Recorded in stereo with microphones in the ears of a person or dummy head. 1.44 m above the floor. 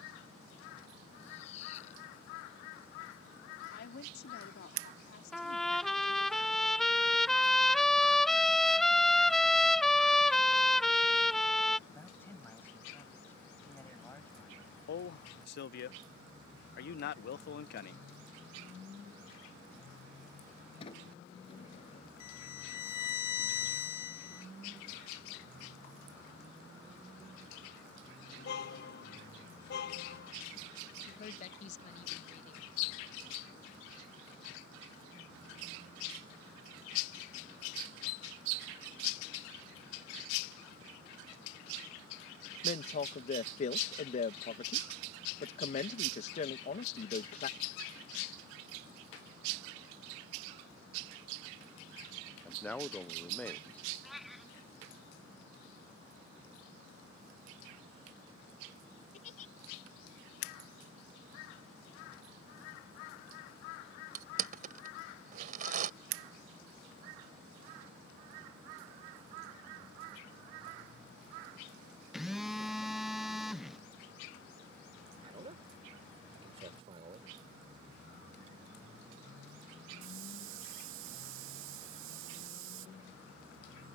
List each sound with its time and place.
1.2 s a squeak: 40° left (ahead or behind)
3.7 s a woman speaking: 60° left (ahead or behind)
5.3 s a trumpet: centre (ahead or behind)
11.9 s a man speaking: 15° left (ahead or behind)
14.9 s a man speaking: 60° left (ahead or behind)
20.8 s a sliding door: 35° left (ahead or behind)
22.2 s a violin: 55° left (ahead or behind)
28.3 s a car horn: 60° left (ahead or behind)
31.1 s a woman speaking: 45° left (ahead or behind)
42.6 s a man speaking: 45° left (ahead or behind)
52.5 s a man speaking: 10° left (ahead or behind)
54.0 s a cat meowing: centre (ahead or behind)
59.1 s a giggle: 45° left (ahead or behind)
64.2 s crushing: 50° right (ahead or behind)
72.1 s a phone buzzing: centre (ahead or behind)
75.2 s a man speaking: 30° right (ahead or behind)
80.0 s a hiss: 85° right